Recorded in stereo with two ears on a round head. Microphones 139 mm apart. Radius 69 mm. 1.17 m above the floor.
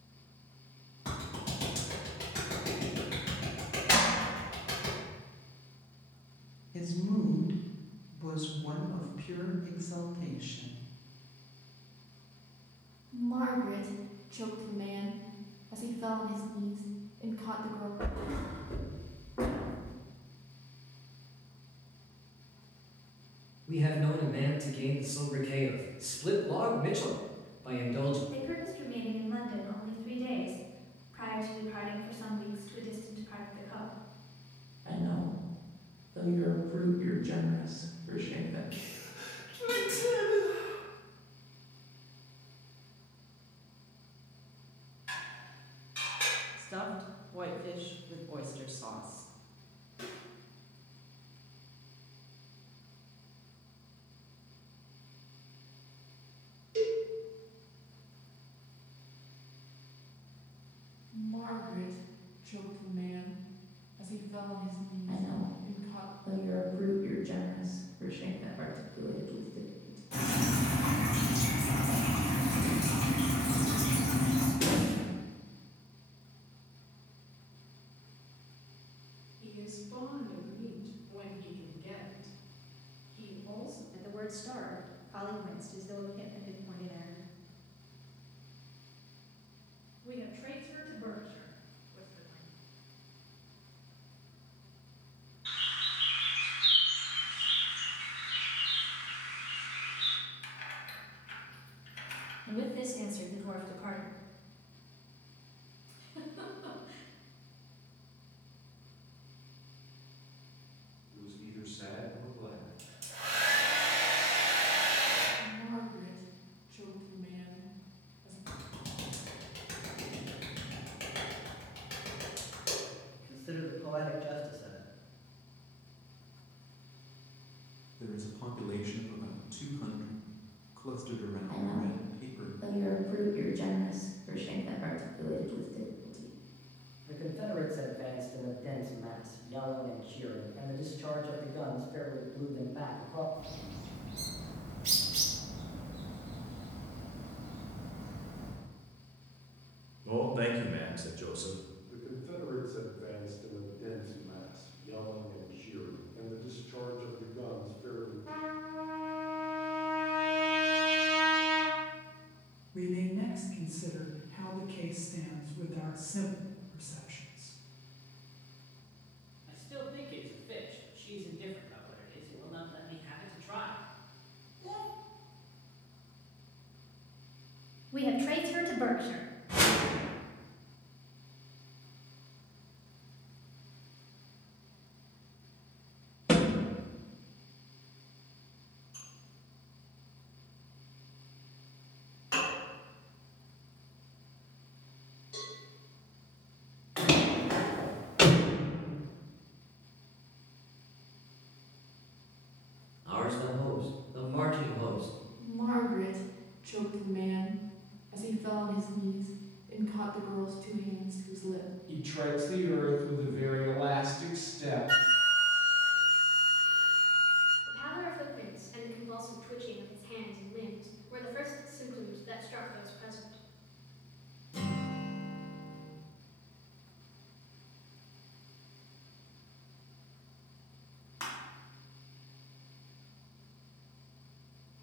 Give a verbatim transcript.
His mood was one of pure exaltation. Margaret, choked the man as he fell on his knees and caught the girl. We have known a man to gain the sobriquet of Split Log Mitchell by indulging. They purposed remaining in London only three days, prior to departing for some weeks to a distant part of the coast. I know. Though you're a brute, you're generous. For shame that. Stuffed whitefish with oyster sauce. Margaret, choked the man as he fell on his knees. I know. And caught. Though you're a brute, you're generous. For shame that articulated with dignity. He is fond of meat when he can get it. He also. At the word starved, Polly winced as though it had been pointed at her. We have traced her to Berkshire, whispered Lane. And with this answer, the dwarf departed. It was neither sad nor glad. Margaret choked the man. Consider the poetic justice of it. There is a population of about two hundred clustered around the red paper. Though you're a brute, you're generous. For shame that articulated with difficulty. The Confederates advanced in a dense mass, yelling and cheering, and the discharge of the guns fairly blew them back across. Oh, thank you, ma'am, said Joseph. The Confederates advanced in a dense mass, yelling and cheering, and the discharge of the guns fairly. We may next consider how the case stands with our simple perceptions. I still think it's a fish, but she's indifferent about what it is and will not let me have it to try. We have traced her to Berkshire. Ours the host, the marching host. Margaret choked the man as he fell on his knees and caught the girl's two hands to his lip. He treads the earth with a very elastic step. The pallor of the prince and the convulsive twitching of his hands and limbs were the first symptoms that struck those present.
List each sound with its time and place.
1.1 s a clap: 25° left (ahead or behind), 1.6 m
3.9 s a clap: 20° left (ahead or behind), 1.1 m
6.7 s a woman speaking: 55° left (ahead or behind), 0.7 m
13.1 s a woman speaking: 25° right (ahead or behind), 0.5 m
18.0 s a thud: 15° left (ahead or behind), 1.3 m
23.7 s a man speaking: 5° left (ahead or behind), 0.8 m
28.3 s a woman speaking: 20° left (ahead or behind), 1.2 m
34.9 s a woman speaking: 60° right (ahead or behind), 0.9 m
38.7 s a sneeze: 40° left (ahead or behind), 0.5 m
45.1 s dishes clattering: 10° left (ahead or behind), 1.2 m
46.6 s a woman speaking: 10° right (ahead or behind), 0.5 m
50.0 s a snare drum: 55° left (ahead or behind), 1.3 m
56.8 s a cowbell: 55° right (ahead or behind), 0.8 m
61.1 s a woman speaking: 70° left (ahead or behind), 1.0 m
65.1 s a woman speaking: 15° right (ahead or behind), 0.8 m
70.1 s dripping: 45° left (ahead or behind), 1.3 m
74.6 s a door slam: 65° left (ahead or behind), 0.7 m
79.4 s a woman speaking: 45° left (ahead or behind), 1.8 m
83.9 s a woman speaking: centre (ahead or behind), 0.7 m
90.0 s a woman speaking: 40° left (ahead or behind), 1.1 m
95.5 s a bird: 10° left (ahead or behind), 1.4 m
100.4 s keys jangling: 50° left (ahead or behind), 0.5 m
102.5 s a woman speaking: 65° left (ahead or behind), 1.5 m
105.9 s a giggle: 35° left (ahead or behind), 1.6 m
111.1 s a man speaking: 20° left (ahead or behind), 1.5 m
112.8 s a hair dryer: 45° right (ahead or behind), 0.7 m
115.4 s a woman speaking: centre (ahead or behind), 1.1 m
118.5 s a clap: 65° left (ahead or behind), 1.1 m
123.1 s a man speaking: 5° right (ahead or behind), 0.6 m
128.0 s a man speaking: 15° left (ahead or behind), 0.6 m
131.5 s a woman speaking: 15° left (ahead or behind), 1.0 m
137.1 s a man speaking: centre (ahead or behind), 1.4 m
143.3 s a bird: 50° right (ahead or behind), 0.8 m
150.1 s a man speaking: 65° right (ahead or behind), 0.6 m
151.9 s a man speaking: 20° left (ahead or behind), 0.9 m
158.3 s a trumpet: 5° left (ahead or behind), 0.6 m
162.7 s a man speaking: 75° left (ahead or behind), 0.8 m
169.5 s a man speaking: 15° right (ahead or behind), 1.1 m
174.6 s a child speaking: 60° left (ahead or behind), 1.5 m
177.9 s a woman speaking: 10° left (ahead or behind), 0.5 m
179.5 s a whoosh: 15° left (ahead or behind), 1.6 m
186.3 s a thud: 5° left (ahead or behind), 0.7 m
188.9 s dishes clattering: 25° left (ahead or behind), 1.8 m
195.3 s a cowbell: 35° left (ahead or behind), 1.2 m
197.0 s a door slam: 5° left (ahead or behind), 1.0 m
203.1 s a man speaking: 55° right (ahead or behind), 0.9 m
205.4 s a woman speaking: 65° right (ahead or behind), 0.8 m
211.9 s a woman speaking: 40° right (ahead or behind), 1.0 m
214.9 s a flute: 60° right (ahead or behind), 0.7 m
217.7 s a woman speaking: 50° left (ahead or behind), 1.5 m
224.5 s a guitar: 35° left (ahead or behind), 0.6 m
231.2 s crushing: 20° left (ahead or behind), 1.0 m